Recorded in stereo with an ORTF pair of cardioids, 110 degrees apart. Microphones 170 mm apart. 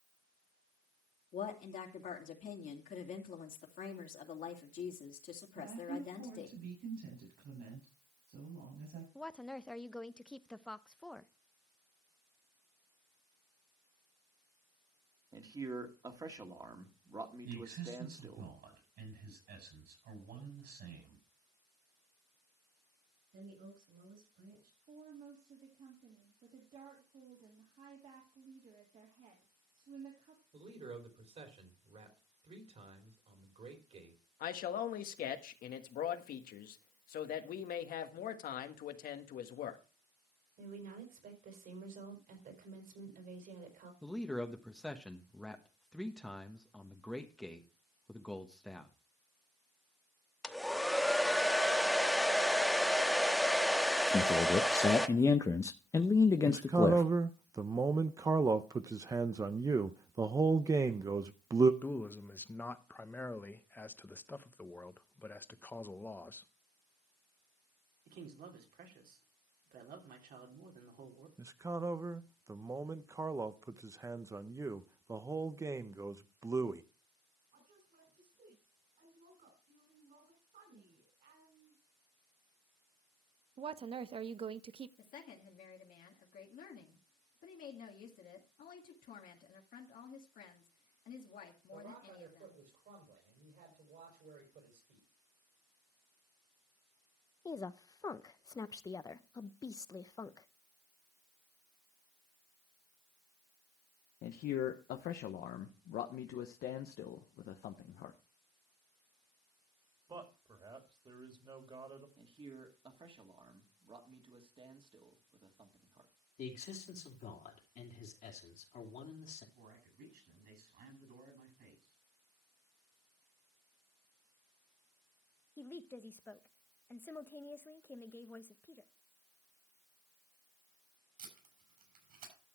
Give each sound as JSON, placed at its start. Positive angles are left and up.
{"t": 1.3, "sound": "a woman speaking", "azimuth_deg": 55, "distance_m": 2.5}
{"t": 5.5, "sound": "a woman speaking", "azimuth_deg": -65, "distance_m": 8.0}
{"t": 9.2, "sound": "a woman speaking", "azimuth_deg": 5, "distance_m": 0.6}
{"t": 15.3, "sound": "a man speaking", "azimuth_deg": -20, "distance_m": 2.0}
{"t": 17.4, "sound": "a man speaking", "azimuth_deg": -70, "distance_m": 8.5}
{"t": 23.3, "sound": "a woman speaking", "azimuth_deg": -65, "distance_m": 7.5}
{"t": 24.9, "sound": "a woman speaking", "azimuth_deg": -50, "distance_m": 3.0}
{"t": 30.5, "sound": "a man speaking", "azimuth_deg": -40, "distance_m": 3.5}
{"t": 34.4, "sound": "a man speaking", "azimuth_deg": 60, "distance_m": 1.5}
{"t": 40.6, "sound": "a woman speaking", "azimuth_deg": -60, "distance_m": 5.0}
{"t": 44.0, "sound": "a man speaking", "azimuth_deg": 5, "distance_m": 1.2}
{"t": 50.4, "sound": "a hair dryer", "azimuth_deg": 0, "distance_m": 1.1}
{"t": 54.1, "sound": "a man speaking", "azimuth_deg": 20, "distance_m": 0.8}
{"t": 56.5, "sound": "a man speaking", "azimuth_deg": -20, "distance_m": 0.6}
{"t": 61.8, "sound": "a man speaking", "azimuth_deg": 10, "distance_m": 1.0}
{"t": 68.1, "sound": "a man speaking", "azimuth_deg": -65, "distance_m": 3.5}
{"t": 71.4, "sound": "a man speaking", "azimuth_deg": -20, "distance_m": 0.9}
{"t": 77.5, "sound": "a woman speaking", "azimuth_deg": -55, "distance_m": 5.5}
{"t": 83.6, "sound": "a woman speaking", "azimuth_deg": -35, "distance_m": 0.8}
{"t": 85.0, "sound": "a woman speaking", "azimuth_deg": 60, "distance_m": 1.7}
{"t": 91.7, "sound": "a man speaking", "azimuth_deg": -65, "distance_m": 5.5}
{"t": 97.5, "sound": "a woman speaking", "azimuth_deg": 20, "distance_m": 0.8}
{"t": 104.2, "sound": "a man speaking", "azimuth_deg": 65, "distance_m": 0.9}
{"t": 110.1, "sound": "a man speaking", "azimuth_deg": -30, "distance_m": 3.0}
{"t": 112.2, "sound": "a man speaking", "azimuth_deg": -30, "distance_m": 2.0}
{"t": 116.4, "sound": "a man speaking", "azimuth_deg": 60, "distance_m": 3.0}
{"t": 119.5, "sound": "a man speaking", "azimuth_deg": -65, "distance_m": 8.5}
{"t": 125.6, "sound": "a woman speaking", "azimuth_deg": 10, "distance_m": 0.9}
{"t": 131.2, "sound": "tape being pulled", "azimuth_deg": -65, "distance_m": 7.0}